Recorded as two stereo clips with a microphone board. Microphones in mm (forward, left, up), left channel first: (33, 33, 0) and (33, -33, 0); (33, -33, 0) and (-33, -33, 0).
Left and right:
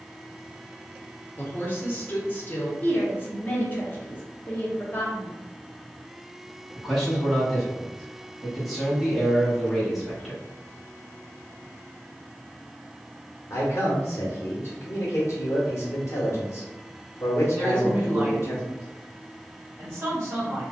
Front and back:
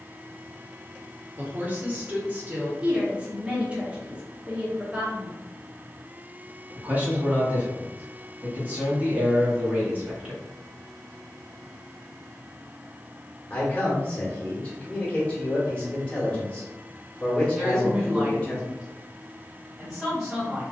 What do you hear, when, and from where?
1.4 s a woman speaking: 130° left, 0.9 m
2.8 s a woman speaking: 125° left, 0.9 m
6.8 s a man speaking: straight behind, 1.1 m
13.5 s a man speaking: 70° left, 1.1 m
17.6 s a woman speaking: 110° right, 1.3 m